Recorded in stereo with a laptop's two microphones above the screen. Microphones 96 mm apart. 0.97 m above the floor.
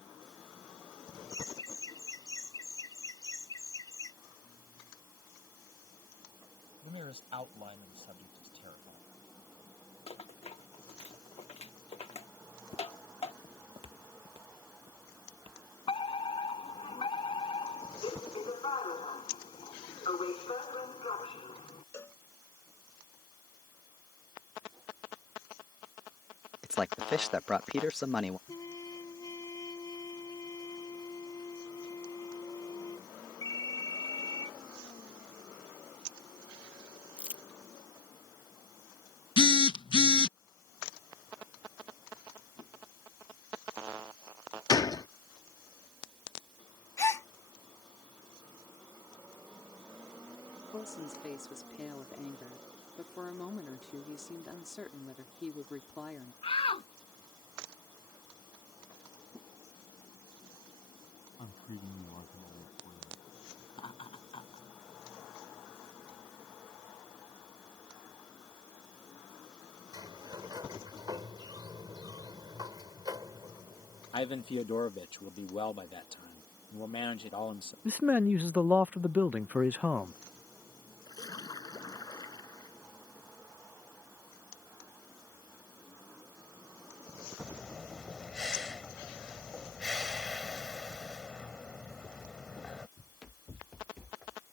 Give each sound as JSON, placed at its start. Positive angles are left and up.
{"t": 1.3, "sound": "laughter", "side_deg": 35}
{"t": 6.8, "sound": "a man speaking", "side_deg": -75}
{"t": 10.1, "sound": "a rattle", "side_deg": 80}
{"t": 13.4, "sound": "footsteps", "side_deg": -60}
{"t": 15.9, "sound": "a fire alarm", "side_deg": 65}
{"t": 21.9, "sound": "a cowbell", "side_deg": 25}
{"t": 26.6, "sound": "a man speaking", "side_deg": -5}
{"t": 28.5, "sound": "a trumpet", "side_deg": 35}
{"t": 33.4, "sound": "a ringtone", "side_deg": 40}
{"t": 37.2, "sound": "crumpling", "side_deg": -10}
{"t": 39.4, "sound": "a phone buzzing", "side_deg": 50}
{"t": 44.7, "sound": "a gunshot", "side_deg": 40}
{"t": 47.0, "sound": "a gasp", "side_deg": 30}
{"t": 50.7, "sound": "a woman speaking", "side_deg": 0}
{"t": 56.4, "sound": "a shout", "side_deg": 65}
{"t": 61.4, "sound": "a man speaking", "side_deg": 65}
{"t": 63.7, "sound": "laughter", "side_deg": 60}
{"t": 69.9, "sound": "a sliding door", "side_deg": -45}
{"t": 74.1, "sound": "a man speaking", "side_deg": 55}
{"t": 77.8, "sound": "a man speaking", "side_deg": -15}
{"t": 81.1, "sound": "a splash", "side_deg": 40}
{"t": 87.4, "sound": "breathing", "side_deg": 10}
{"t": 93.0, "sound": "running footsteps", "side_deg": 0}